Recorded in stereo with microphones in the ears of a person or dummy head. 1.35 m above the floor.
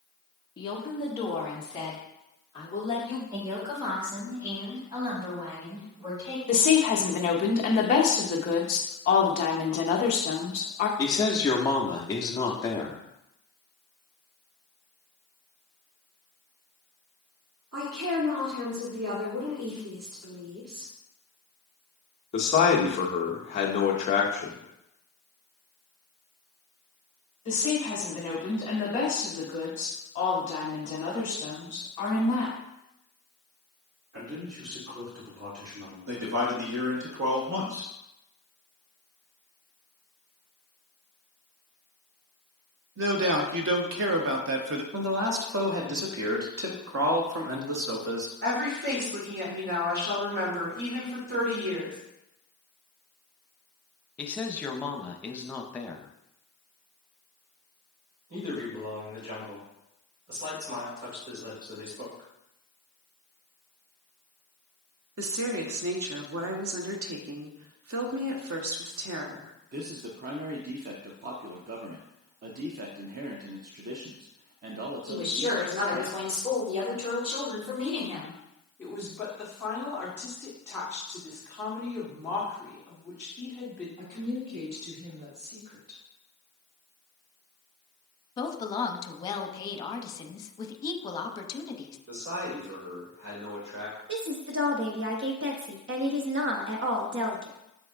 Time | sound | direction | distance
0.6 | a woman speaking | 20° left (ahead or behind) | 0.8 m
3.3 | a woman speaking | 20° right (ahead or behind) | 2 m
6.5 | a woman speaking | 40° left (ahead or behind) | 0.8 m
11.0 | a man speaking | 25° left (ahead or behind) | 0.7 m
17.7 | a woman speaking | 65° right (ahead or behind) | 1.3 m
22.3 | a man speaking | 35° left (ahead or behind) | 0.9 m
27.4 | a woman speaking | 35° left (ahead or behind) | 2 m
34.1 | a man speaking | 85° right | 2 m
36.1 | a man speaking | 70° right (ahead or behind) | 1.1 m
43.0 | a man speaking | 70° right (ahead or behind) | 0.7 m
44.9 | a man speaking | 70° right (ahead or behind) | 0.7 m
48.4 | a woman speaking | 65° right (ahead or behind) | 1.5 m
54.2 | a man speaking | 10° left (ahead or behind) | 0.5 m
58.3 | a man speaking | 55° right (ahead or behind) | 2 m
65.2 | a woman speaking | 65° right (ahead or behind) | 0.7 m
69.7 | a man speaking | 50° right (ahead or behind) | 0.5 m
75.1 | a woman speaking | 35° right (ahead or behind) | 2.5 m
78.8 | a woman speaking | 10° left (ahead or behind) | 1.2 m
84.0 | a woman speaking | 40° right (ahead or behind) | 1.0 m
88.4 | a woman speaking | 30° left (ahead or behind) | 0.5 m
92.1 | a man speaking | 60° right (ahead or behind) | 2 m
94.1 | a woman speaking | 55° right (ahead or behind) | 0.6 m